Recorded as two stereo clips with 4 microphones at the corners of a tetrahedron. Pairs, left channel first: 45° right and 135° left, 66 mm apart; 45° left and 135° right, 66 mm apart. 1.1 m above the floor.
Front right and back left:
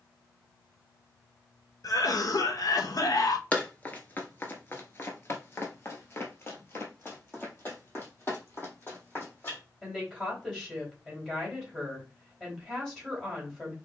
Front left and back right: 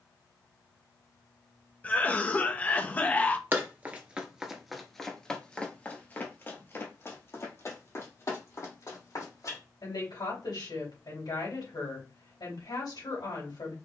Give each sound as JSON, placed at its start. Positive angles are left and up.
{"t": 1.8, "sound": "a cough", "azimuth_deg": -25, "distance_m": 0.9}
{"t": 3.5, "sound": "running footsteps", "azimuth_deg": -100, "distance_m": 1.3}
{"t": 9.8, "sound": "a woman speaking", "azimuth_deg": 40, "distance_m": 3.0}